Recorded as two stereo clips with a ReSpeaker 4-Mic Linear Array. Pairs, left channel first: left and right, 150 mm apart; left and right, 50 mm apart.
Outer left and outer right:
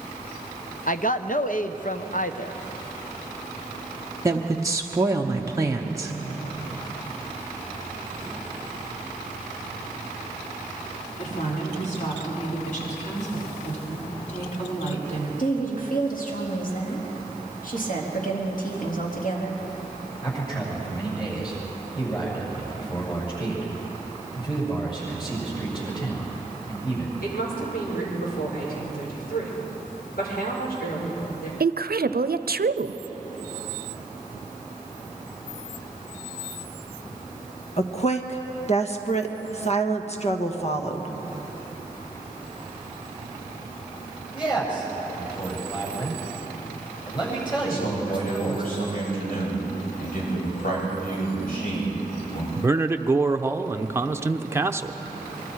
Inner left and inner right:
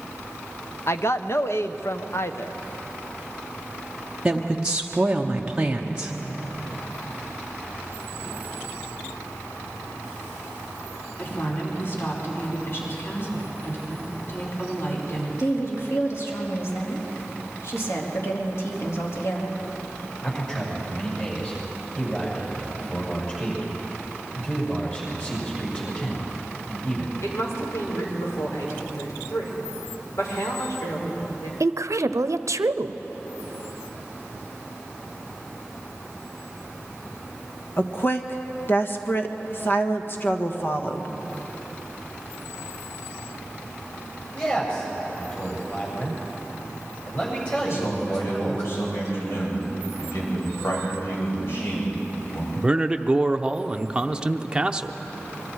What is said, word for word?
I got no aid from either. That would spoil my plans. The father can stop the individual's counsel and take a light and... David, you feel as strong as them? She said, forgetting the tea things altogether. After traveling for many days, he arrived at the four-barge gate. And through the bars, he could see the streets of the town, and even... It must have been written before eighteen thirty-three, but how much earlier? Incredible, yet true. A quick, desperate, silent struggle followed. Yes, retorted Lively. And let me tell you, Bernadette Gore Hall and Coniston Castle.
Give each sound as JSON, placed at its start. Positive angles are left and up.
{"t": 0.9, "sound": "a man speaking", "side_deg": 60, "distance_m": 0.9}
{"t": 4.2, "sound": "a woman speaking", "side_deg": -20, "distance_m": 0.9}
{"t": 11.2, "sound": "a woman speaking", "side_deg": 50, "distance_m": 5.5}
{"t": 15.4, "sound": "a woman speaking", "side_deg": 60, "distance_m": 3.5}
{"t": 20.2, "sound": "a man speaking", "side_deg": 30, "distance_m": 7.5}
{"t": 27.2, "sound": "a woman speaking", "side_deg": 85, "distance_m": 5.5}
{"t": 31.6, "sound": "a woman speaking", "side_deg": -80, "distance_m": 0.7}
{"t": 37.8, "sound": "a woman speaking", "side_deg": 45, "distance_m": 1.5}
{"t": 44.3, "sound": "a man speaking", "side_deg": 30, "distance_m": 7.5}
{"t": 47.6, "sound": "a man speaking", "side_deg": 70, "distance_m": 8.0}
{"t": 52.6, "sound": "a man speaking", "side_deg": -15, "distance_m": 0.7}